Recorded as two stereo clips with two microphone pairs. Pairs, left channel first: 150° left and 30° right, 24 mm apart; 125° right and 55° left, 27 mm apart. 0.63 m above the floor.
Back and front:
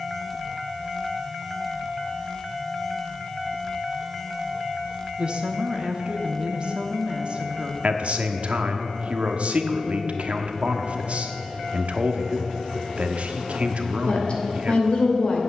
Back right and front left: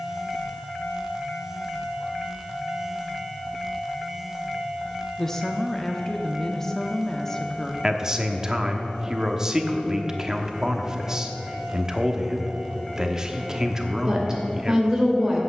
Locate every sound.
5.2 s a woman speaking: 65° right, 0.8 m
7.8 s a man speaking: 15° right, 1.1 m
14.1 s a woman speaking: 120° left, 2.5 m